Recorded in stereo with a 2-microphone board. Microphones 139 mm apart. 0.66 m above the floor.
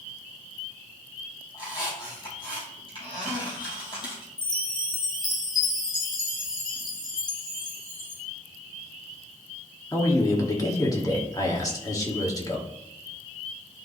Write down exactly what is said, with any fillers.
How were you able to get here today? I asked as she rose to go.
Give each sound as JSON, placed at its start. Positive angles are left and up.
{"t": 1.5, "sound": "a squeak", "side_deg": 30, "distance_m": 3.0}
{"t": 4.4, "sound": "a chime", "side_deg": 75, "distance_m": 1.2}
{"t": 9.9, "sound": "a man speaking", "side_deg": 25, "distance_m": 1.5}